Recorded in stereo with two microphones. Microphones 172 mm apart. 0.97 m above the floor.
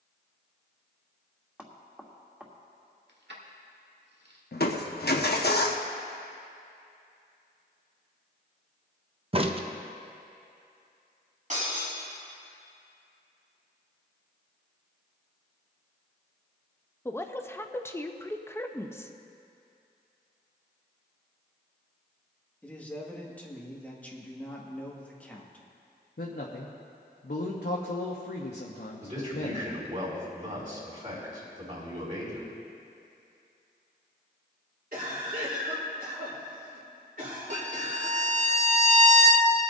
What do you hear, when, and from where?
1.6 s knocking: 5° right (ahead or behind), 1.4 m
3.1 s keys jangling: 85° right, 1.6 m
4.5 s crushing: 70° left (ahead or behind), 0.8 m
9.3 s a crack: 35° right (ahead or behind), 0.7 m
11.5 s breaking glass: 45° right (ahead or behind), 4 m
17.1 s a woman speaking: 15° left (ahead or behind), 0.7 m
22.6 s a man speaking: 10° left (ahead or behind), 1.6 m
26.2 s a man speaking: 75° left (ahead or behind), 1.0 m
29.0 s a man speaking: 45° right (ahead or behind), 4 m
34.9 s a cough: 60° right (ahead or behind), 3.5 m
37.5 s a violin: 45° right (ahead or behind), 0.7 m